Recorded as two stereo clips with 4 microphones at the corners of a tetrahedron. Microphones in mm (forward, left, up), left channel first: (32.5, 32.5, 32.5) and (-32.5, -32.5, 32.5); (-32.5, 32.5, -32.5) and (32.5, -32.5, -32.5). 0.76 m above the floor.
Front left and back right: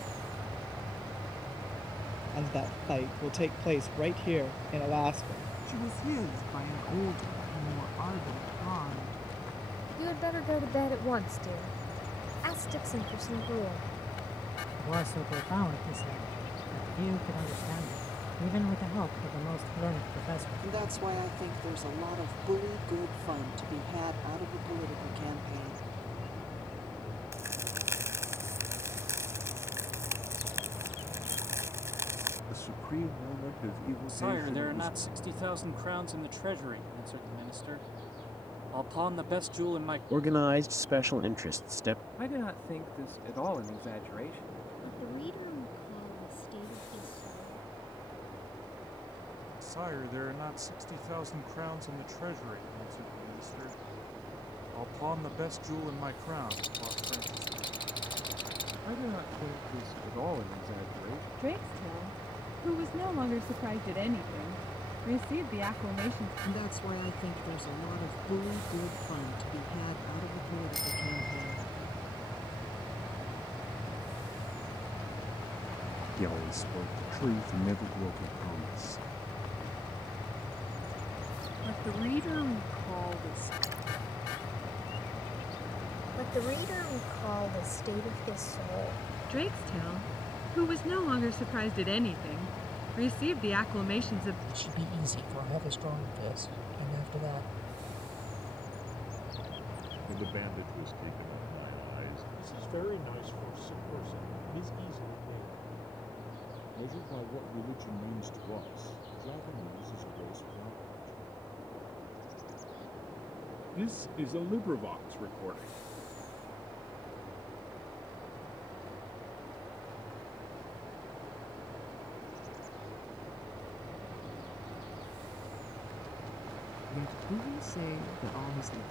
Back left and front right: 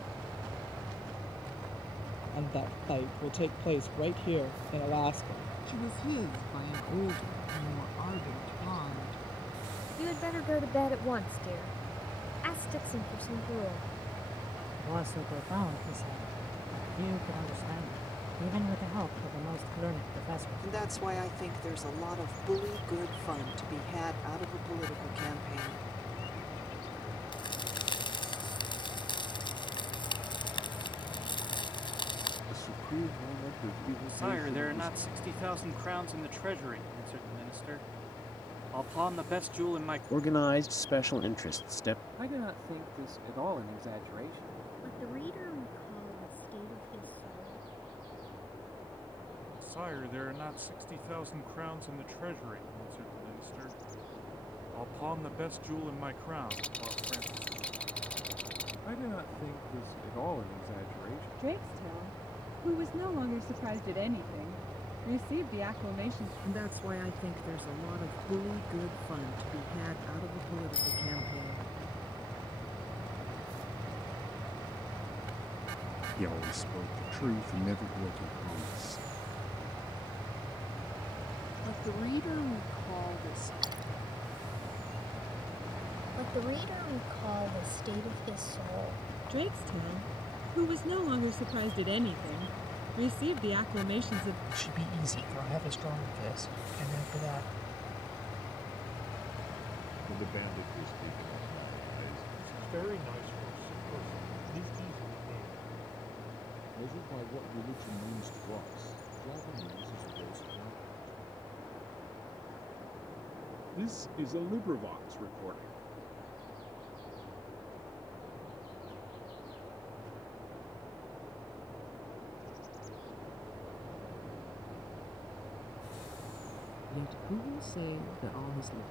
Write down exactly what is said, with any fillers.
And that fight will take place right here in Alaska. She was his by an older and more ardent bond. You had better go to bed at once, dear. Ask Dixon for some gruel. It was so profound, he said. Few could understand it, even with the help of the most learned professor. And that's why I think there's a lot of bully good fun to be had out of a political campaign. Sire, there are not sixty thousand crowns in the treasury, answered the minister. I'll pawn the best jewel in my... Organized special interests step... I do not think this at all an exaggeration. But the reader recall the state of his soul. Sire, there are not sixty thousand crowns in the treasury, answered the minister. I'll pawn the best jewel in my crown, Father Francis. I do not think this at all an exaggeration. Drakestail, who was no longer surprised at anything, received the acclamation. And that's why I think there's a lot of bully good fun to be had out of a political campaign. He always spoke the truth and never broke a promise. Let the reader recall this. Let the reader recall the state of his soul. Drakestail, who was no longer surprised at anything, received the acclamations of... It should be easy, for I have a strong fist, and after that... When the bandit was taken off my eyes... This is very nice for a sick person. It is easily made. Measured by what religion means to us, Japanese is a race of knowledge. This is a LibriVox recording. Yet who will say that all his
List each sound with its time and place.
2.3 s a woman speaking: 135° left; by 5.5 s 145° left
5.7 s a woman speaking: 105° left
10.0 s a woman speaking: 75° left
14.8 s a man speaking: straight ahead
20.6 s a woman speaking: 135° right
27.3 s a crack: 165° left
32.5 s a man speaking: 100° left
34.1 s a man speaking: 115° right
40.1 s a man speaking: 175° left
42.2 s a man speaking: 15° right
44.8 s a woman speaking: 65° left
49.6 s a man speaking: 105° right
56.5 s a rattle: 60° left
58.9 s a man speaking: 170° right
61.4 s a woman speaking: 80° right
66.4 s a woman speaking: 30° left
70.7 s a bicycle bell: 135° left
76.2 s a man speaking: 45° left
81.7 s a woman speaking: 110° left
83.6 s a splash: 80° right
86.2 s a woman speaking: 10° right
89.3 s a woman speaking: 35° right
94.5 s a woman speaking: 140° right
100.1 s a man speaking: straight behind
102.4 s a man speaking: 25° left
106.8 s a man speaking: 90° left
113.8 s a man speaking: 70° right
126.9 s a woman speaking: 100° left